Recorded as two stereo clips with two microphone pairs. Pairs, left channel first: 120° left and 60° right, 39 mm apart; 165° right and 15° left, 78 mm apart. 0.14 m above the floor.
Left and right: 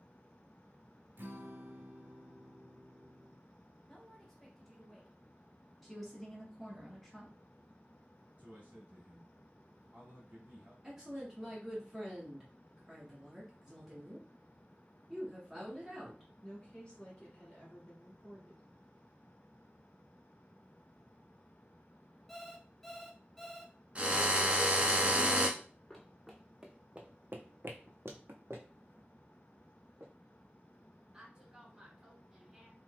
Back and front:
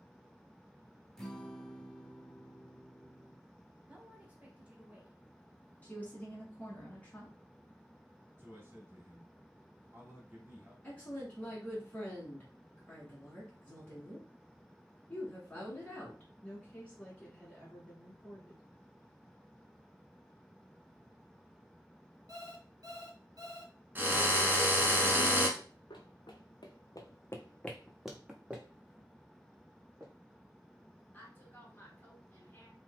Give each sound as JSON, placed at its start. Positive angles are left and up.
{"t": 1.2, "sound": "a guitar", "azimuth_deg": -80, "distance_m": 0.7}
{"t": 3.9, "sound": "a man speaking", "azimuth_deg": 40, "distance_m": 1.0}
{"t": 5.8, "sound": "a woman speaking", "azimuth_deg": -140, "distance_m": 1.1}
{"t": 8.4, "sound": "a man speaking", "azimuth_deg": -35, "distance_m": 2.0}
{"t": 10.8, "sound": "a woman speaking", "azimuth_deg": -130, "distance_m": 1.1}
{"t": 16.4, "sound": "a woman speaking", "azimuth_deg": 150, "distance_m": 1.8}
{"t": 22.3, "sound": "an alarm clock", "azimuth_deg": 30, "distance_m": 0.9}
{"t": 23.9, "sound": "a drill", "azimuth_deg": -30, "distance_m": 0.7}
{"t": 25.6, "sound": "running footsteps", "azimuth_deg": -165, "distance_m": 1.0}
{"t": 31.1, "sound": "a woman speaking", "azimuth_deg": -115, "distance_m": 1.2}